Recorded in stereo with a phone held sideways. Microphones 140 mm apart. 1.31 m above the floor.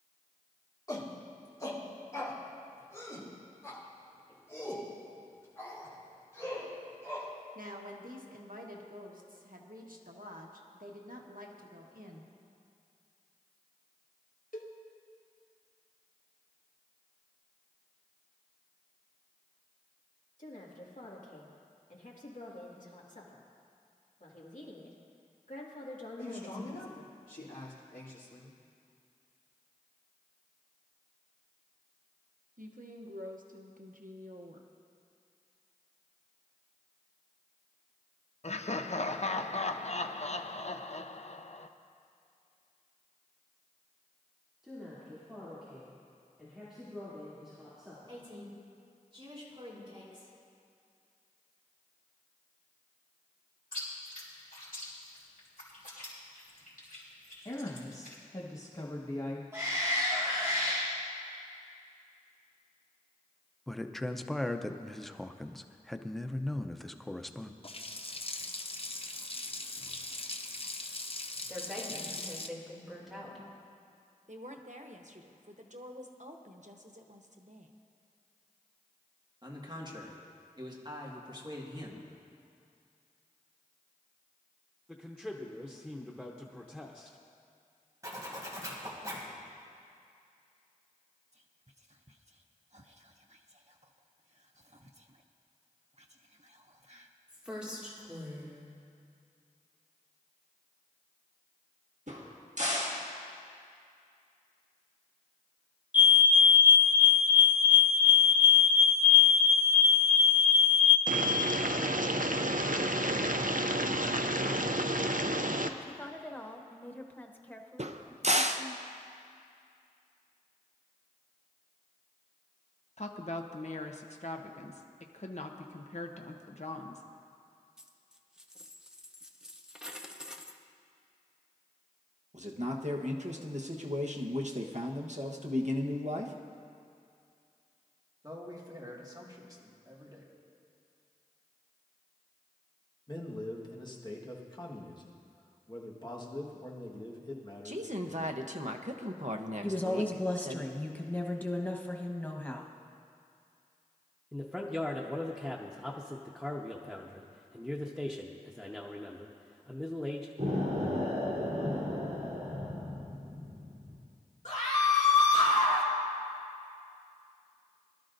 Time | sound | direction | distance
0.9 | a shout | 25° left (ahead or behind) | 2.0 m
7.5 | a woman speaking | 80° right | 1.3 m
14.5 | a cowbell | 70° left (ahead or behind) | 1.0 m
20.4 | a woman speaking | 65° left (ahead or behind) | 2 m
26.2 | a man speaking | 80° left | 3 m
32.6 | a woman speaking | 70° right (ahead or behind) | 0.7 m
38.4 | laughter | 50° left (ahead or behind) | 0.6 m
44.6 | a woman speaking | 5° right (ahead or behind) | 3 m
48.1 | a woman speaking | 40° right (ahead or behind) | 4 m
53.7 | chewing | 85° left | 3.5 m
57.5 | a woman speaking | 45° left (ahead or behind) | 1.6 m
59.5 | a shout | 20° right (ahead or behind) | 3 m
63.7 | a man speaking | centre (ahead or behind) | 0.5 m
67.6 | a running tap | 40° left (ahead or behind) | 0.6 m
71.5 | a woman speaking | 5° right (ahead or behind) | 2.5 m
74.3 | a woman speaking | 60° right (ahead or behind) | 0.9 m
79.4 | a man speaking | 30° right (ahead or behind) | 1.7 m
84.9 | a man speaking | 5° left (ahead or behind) | 0.8 m
88.0 | a zipper | 25° right (ahead or behind) | 2 m
91.3 | whispering | 50° right (ahead or behind) | 0.6 m
97.3 | a woman speaking | 5° right (ahead or behind) | 2 m
102.1 | a crack | 60° right (ahead or behind) | 1.6 m
105.9 | a fire alarm | 35° left (ahead or behind) | 0.9 m
111.1 | boiling | 70° right (ahead or behind) | 0.5 m
115.8 | a woman speaking | 15° left (ahead or behind) | 0.9 m
117.8 | a crack | 55° right (ahead or behind) | 0.5 m
123.0 | a woman speaking | 55° left (ahead or behind) | 0.8 m
127.8 | a dropped coin | 5° right (ahead or behind) | 0.6 m
132.3 | a man speaking | 55° right (ahead or behind) | 1.1 m
138.2 | a man speaking | 25° right (ahead or behind) | 1.9 m
143.1 | a man speaking | 30° left (ahead or behind) | 1.5 m
147.7 | a woman speaking | 60° right (ahead or behind) | 0.8 m
149.6 | a woman speaking | 15° left (ahead or behind) | 1.1 m
154.3 | a man speaking | centre (ahead or behind) | 0.7 m
160.4 | an explosion | 60° right (ahead or behind) | 3.5 m
164.4 | a scream | 55° left (ahead or behind) | 2 m